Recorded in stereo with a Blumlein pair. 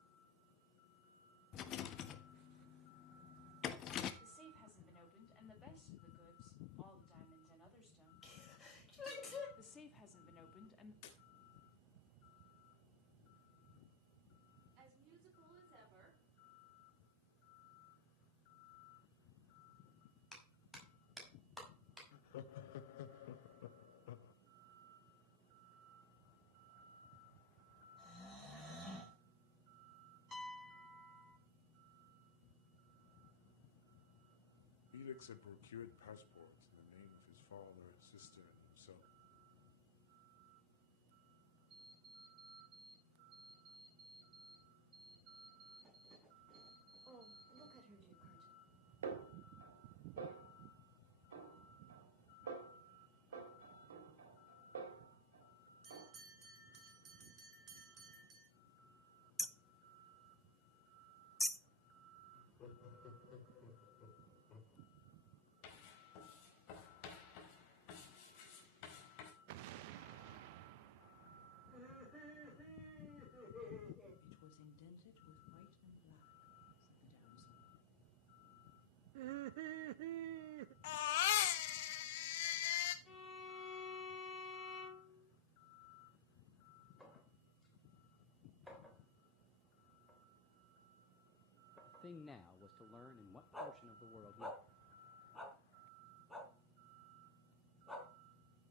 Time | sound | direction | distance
1.5 | a rattle | 30° left | 1.5 m
4.2 | a woman speaking | 10° left | 7.5 m
8.2 | a sneeze | 15° left | 7 m
9.6 | a woman speaking | 20° left | 2 m
11.0 | breaking glass | 50° left | 3 m
14.8 | a woman speaking | 35° right | 9.5 m
20.3 | a clap | straight ahead | 6 m
22.1 | laughter | 55° left | 1.3 m
28.0 | snoring | 5° right | 9 m
30.3 | a piano | 5° left | 0.8 m
34.9 | a man speaking | 65° left | 1.3 m
41.7 | an alarm clock | 15° right | 8 m
47.1 | a woman speaking | 15° right | 5 m
49.0 | a snare drum | 65° right | 3.5 m
55.8 | a bell | 25° right | 4 m
59.4 | hammering | straight ahead | 0.6 m
62.3 | laughter | 30° left | 5.5 m
65.6 | writing | 40° left | 4.5 m
69.5 | an explosion | 50° right | 0.9 m
71.7 | laughter | 5° left | 7.5 m
74.2 | a woman speaking | 55° left | 2.5 m
79.2 | laughter | 50° right | 0.5 m
80.8 | a baby crying | 55° left | 1.2 m
83.0 | a violin | 10° left | 5 m
87.0 | a clink | 5° left | 4 m
91.8 | a man speaking | 15° left | 0.9 m
93.5 | a dog barking | 5° left | 4 m